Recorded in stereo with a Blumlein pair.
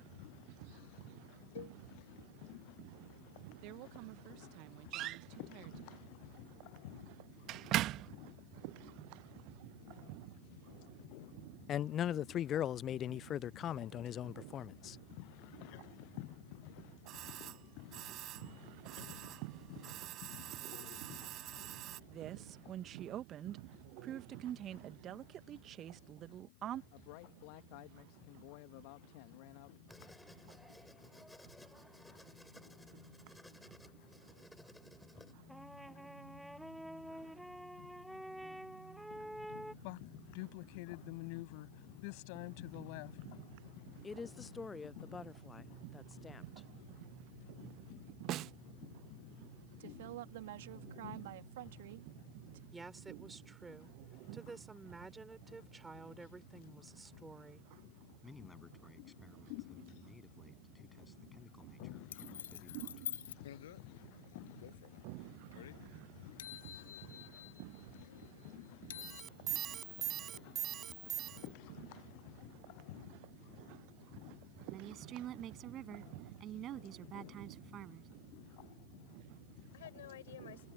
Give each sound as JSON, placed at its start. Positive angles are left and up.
{"t": 1.6, "sound": "a cowbell", "azimuth_deg": 60}
{"t": 3.5, "sound": "a woman speaking", "azimuth_deg": -45}
{"t": 4.9, "sound": "a door slam", "azimuth_deg": -35}
{"t": 11.7, "sound": "a man speaking", "azimuth_deg": 30}
{"t": 17.1, "sound": "a doorbell", "azimuth_deg": -35}
{"t": 22.1, "sound": "a woman speaking", "azimuth_deg": -30}
{"t": 26.9, "sound": "a man speaking", "azimuth_deg": 45}
{"t": 29.9, "sound": "writing", "azimuth_deg": 5}
{"t": 35.5, "sound": "a trumpet", "azimuth_deg": 0}
{"t": 39.8, "sound": "a woman speaking", "azimuth_deg": 45}
{"t": 44.0, "sound": "a woman speaking", "azimuth_deg": 15}
{"t": 48.3, "sound": "a snare drum", "azimuth_deg": -35}
{"t": 49.8, "sound": "a woman speaking", "azimuth_deg": -55}
{"t": 52.7, "sound": "a woman speaking", "azimuth_deg": -10}
{"t": 58.2, "sound": "a man speaking", "azimuth_deg": 10}
{"t": 62.1, "sound": "keys jangling", "azimuth_deg": 60}
{"t": 63.5, "sound": "a bicycle bell", "azimuth_deg": 60}
{"t": 69.0, "sound": "an alarm", "azimuth_deg": -25}
{"t": 74.7, "sound": "a woman speaking", "azimuth_deg": -30}
{"t": 79.7, "sound": "a woman speaking", "azimuth_deg": 60}